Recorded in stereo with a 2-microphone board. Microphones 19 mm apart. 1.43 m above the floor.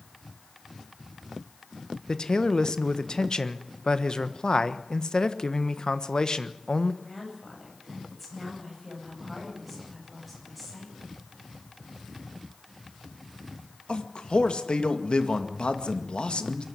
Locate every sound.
2.1 s a man speaking: 50° left (ahead or behind), 1.2 m
7.0 s a woman speaking: 5° left (ahead or behind), 9.5 m
13.9 s a man speaking: 75° left (ahead or behind), 1.9 m